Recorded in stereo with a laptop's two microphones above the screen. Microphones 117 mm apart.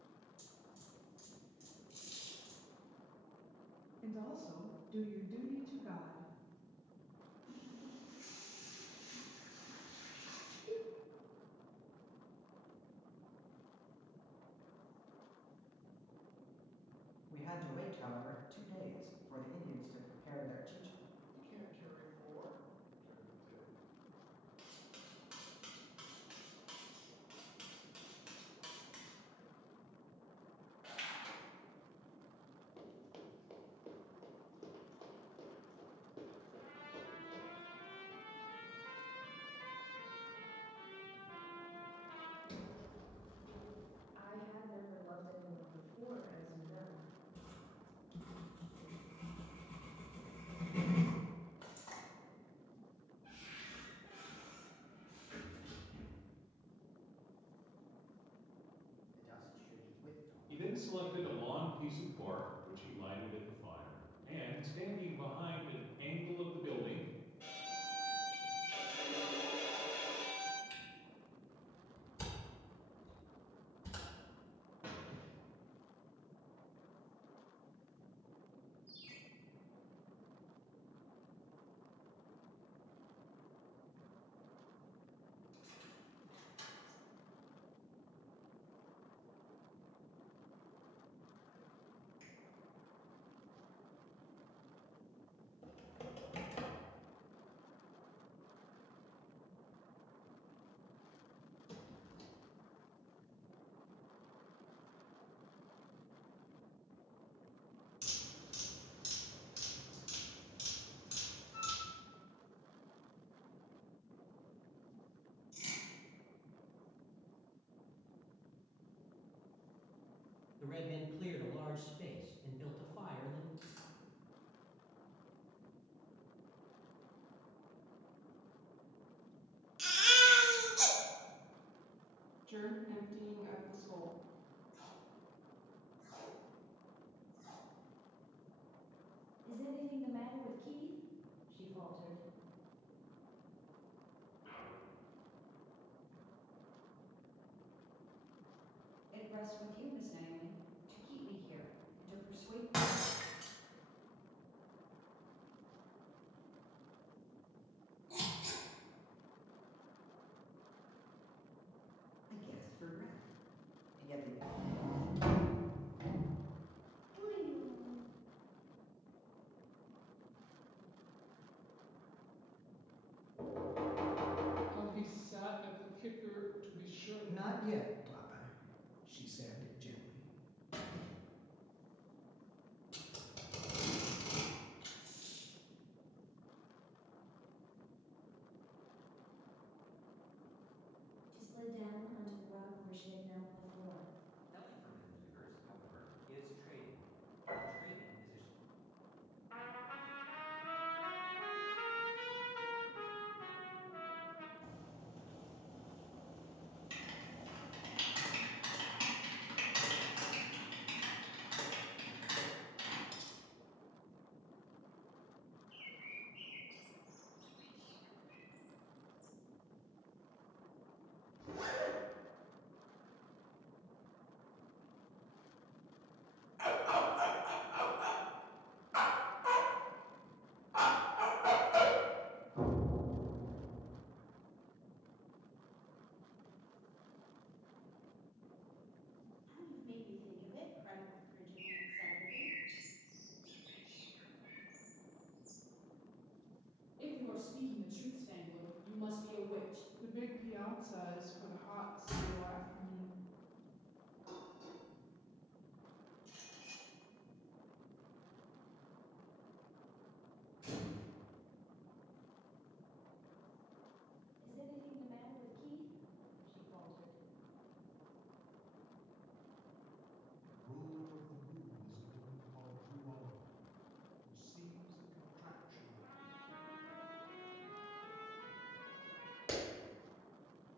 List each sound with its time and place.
0.4 s dripping: 50° right (ahead or behind), 1.5 m
1.9 s a dropped coin: 60° left (ahead or behind), 1.0 m
4.0 s a woman speaking: 15° right (ahead or behind), 0.6 m
7.5 s a running tap: 80° right, 1.9 m
10.7 s a cowbell: 65° right (ahead or behind), 1.2 m
17.3 s a man speaking: 55° left (ahead or behind), 1.1 m
21.3 s a man speaking: 65° right (ahead or behind), 1.0 m
24.6 s cutlery clinking: 5° right (ahead or behind), 0.5 m
30.8 s a splash: 5° right (ahead or behind), 0.7 m
32.8 s running footsteps: 5° left (ahead or behind), 1.1 m; by 37.5 s 50° right (ahead or behind), 2.5 m
36.6 s a trumpet: 55° right (ahead or behind), 1.4 m
42.5 s a sliding door: 45° left (ahead or behind), 0.7 m
44.1 s a woman speaking: 75° right (ahead or behind), 1.6 m
47.4 s writing: 15° left (ahead or behind), 0.6 m
51.6 s frying: 50° left (ahead or behind), 0.8 m
53.2 s a cupboard door: 75° right (ahead or behind), 1.6 m
59.1 s a man speaking: 30° left (ahead or behind), 1.0 m
60.5 s a man speaking: 40° right (ahead or behind), 1.1 m
67.4 s a violin: 20° left (ahead or behind), 0.7 m
70.7 s a camera shutter: 25° left (ahead or behind), 1.0 m
74.8 s a squeak: 15° right (ahead or behind), 0.6 m
78.9 s a ringtone: 65° right (ahead or behind), 1.0 m
85.5 s keys jangling: 80° right, 1.8 m
92.2 s a finger snap: 50° right (ahead or behind), 1.2 m
95.6 s typing on a keyboard: 65° left (ahead or behind), 0.6 m
101.7 s a squeak: 55° left (ahead or behind), 0.6 m
108.0 s dripping: 65° right (ahead or behind), 1.5 m
111.5 s a flute: 20° right (ahead or behind), 1.1 m
115.5 s a crack: 65° right (ahead or behind), 1.9 m
120.6 s a man speaking: 10° left (ahead or behind), 0.8 m
123.6 s a pop: 30° right (ahead or behind), 1.0 m
129.8 s a baby crying: centre (ahead or behind), 0.6 m
132.5 s a woman speaking: 60° right (ahead or behind), 1.2 m
134.7 s tape being pulled: 30° left (ahead or behind), 1.3 m
139.4 s a woman speaking: 20° right (ahead or behind), 0.7 m
144.4 s a clunk: 50° left (ahead or behind), 1.4 m
149.1 s a woman speaking: 55° right (ahead or behind), 1.6 m
152.7 s breaking glass: centre (ahead or behind), 0.7 m
158.1 s scissors: 60° right (ahead or behind), 1.5 m
162.3 s a man speaking: 55° left (ahead or behind), 1.1 m
164.4 s a sliding door: 40° right (ahead or behind), 0.7 m
167.1 s a child speaking: 85° right, 1.3 m
173.4 s knocking: 5° left (ahead or behind), 1.0 m
174.7 s a woman speaking: 45° right (ahead or behind), 0.8 m
177.2 s a man speaking: 5° left (ahead or behind), 0.8 m
180.7 s a squeak: 80° left, 0.8 m
182.9 s tape being pulled: 50° left (ahead or behind), 0.9 m
185.0 s a dropped coin: 65° right (ahead or behind), 1.9 m
191.3 s a woman speaking: 50° right (ahead or behind), 1.5 m
194.5 s a man speaking: 25° left (ahead or behind), 0.9 m
197.5 s a piano: 70° right (ahead or behind), 1.8 m
199.5 s a trumpet: 30° left (ahead or behind), 0.8 m
204.6 s boiling: 65° left (ahead or behind), 0.9 m
206.9 s writing: 45° right (ahead or behind), 0.8 m
213.1 s cutlery clinking: 50° right (ahead or behind), 0.7 m
215.7 s a bird: 70° left (ahead or behind), 0.7 m
221.4 s a zipper: 40° right (ahead or behind), 0.8 m
226.6 s a dog barking: 30° right (ahead or behind), 0.7 m
232.6 s an explosion: 70° right (ahead or behind), 1.7 m
239.5 s a woman speaking: 65° right (ahead or behind), 1.8 m
241.6 s a bird: 80° right, 1.9 m
247.0 s a woman speaking: 70° right (ahead or behind), 1.8 m
250.0 s a woman speaking: 45° left (ahead or behind), 1.1 m
252.1 s a door slam: 5° left (ahead or behind), 0.9 m
254.3 s dishes clattering: 90° right, 1.4 m
256.2 s a clink: 75° right (ahead or behind), 1.6 m
260.6 s a camera shutter: 45° right (ahead or behind), 1.3 m
264.4 s a woman speaking: 45° right (ahead or behind), 1.3 m
270.6 s a man speaking: 45° right (ahead or behind), 0.8 m
276.0 s a trumpet: 50° right (ahead or behind), 1.4 m
279.5 s a clap: 25° left (ahead or behind), 1.1 m